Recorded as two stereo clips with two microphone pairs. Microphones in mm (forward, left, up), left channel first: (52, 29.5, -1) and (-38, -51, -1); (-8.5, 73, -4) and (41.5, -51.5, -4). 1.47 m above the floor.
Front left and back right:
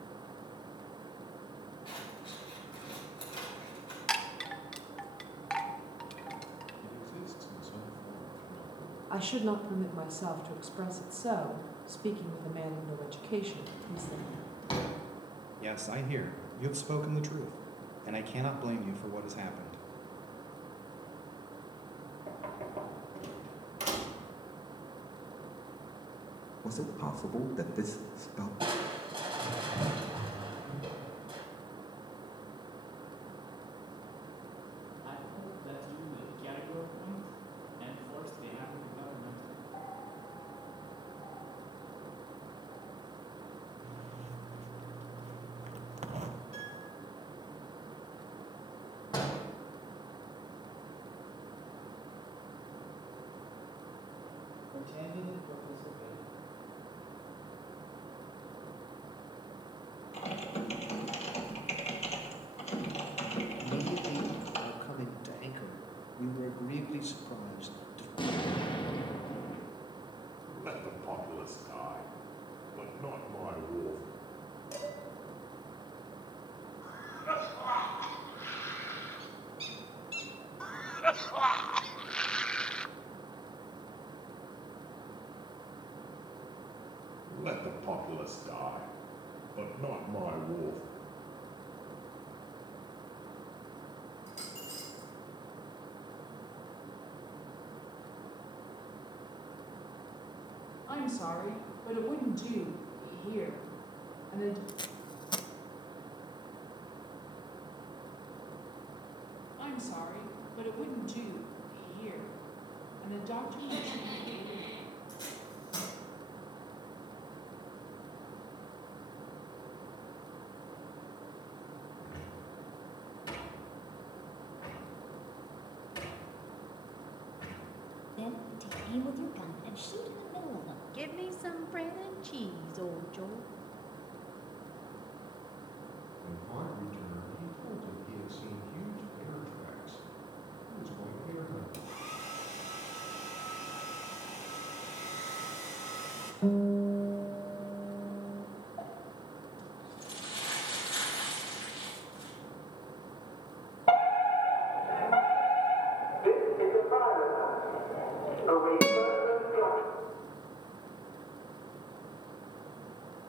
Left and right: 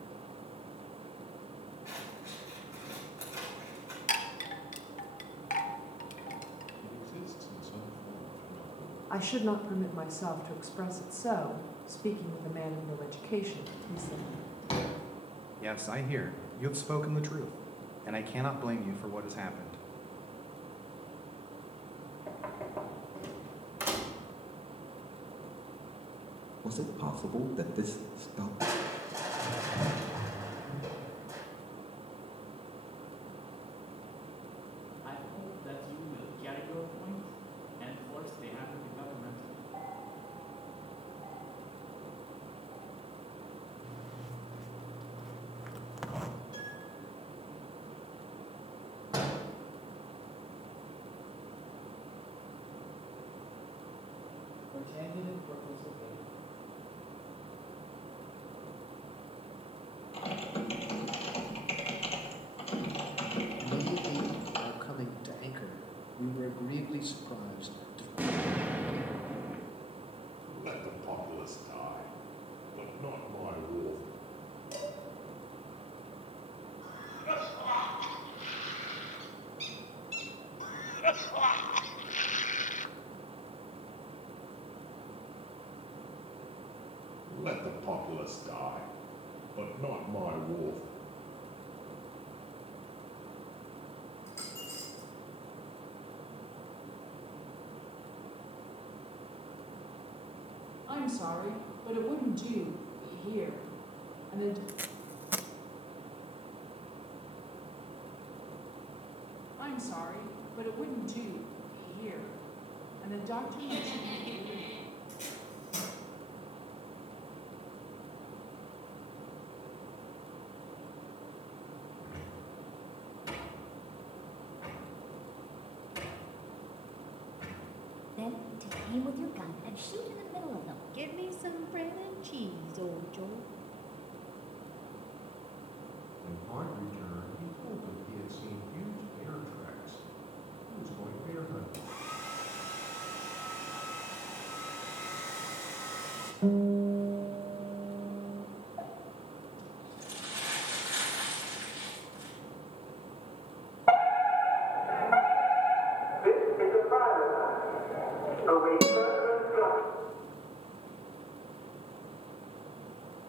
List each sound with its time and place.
1.9 s scissors: straight ahead, 5 m
4.1 s a chime: 125° left, 0.9 m
6.8 s a man speaking: 80° left, 1.9 m
9.1 s a woman speaking: straight behind, 1.7 m
13.7 s a drawer: 75° left, 2.5 m
15.6 s a man speaking: 145° right, 1.2 m
22.3 s knocking: 140° right, 2.0 m
26.6 s a man speaking: 20° right, 1.4 m
28.6 s crushing: 125° right, 1.8 m
35.0 s a woman speaking: 170° right, 2.5 m
39.7 s a bell: 5° right, 3 m
43.8 s a zipper: 155° right, 0.8 m
46.5 s a piano: 120° right, 3.5 m
49.1 s a door slam: 10° right, 5 m
54.7 s a man speaking: 140° right, 6 m
60.1 s typing on a keyboard: 70° left, 1.6 m
63.6 s a man speaking: 60° left, 1.5 m
68.2 s an explosion: 5° left, 1.1 m
70.5 s a man speaking: 65° right, 3.5 m
74.7 s dishes clattering: 110° left, 3 m
76.8 s a cough: 110° left, 3.5 m
79.2 s a bird: 100° right, 2 m
80.6 s a cough: 125° left, 0.5 m
87.3 s a man speaking: 110° right, 1.2 m
94.3 s a dropped coin: 45° left, 5 m
100.9 s a woman speaking: 15° right, 5 m
104.7 s tape being pulled: 5° left, 0.5 m
109.6 s a woman speaking: 45° left, 3 m
113.6 s laughter: 100° right, 3.5 m
115.1 s tape being pulled: 90° left, 6.5 m
122.0 s a cupboard door: 5° right, 6.5 m
128.2 s a woman speaking: 10° left, 1.6 m
130.9 s a woman speaking: 40° right, 1.0 m
136.2 s a man speaking: 135° right, 6 m
141.7 s a hair dryer: 40° left, 1.7 m
146.4 s a guitar: 15° right, 1.1 m
148.8 s crumpling: straight ahead, 7.5 m
153.9 s a fire alarm: 45° left, 2 m
158.8 s a guitar: 35° right, 0.6 m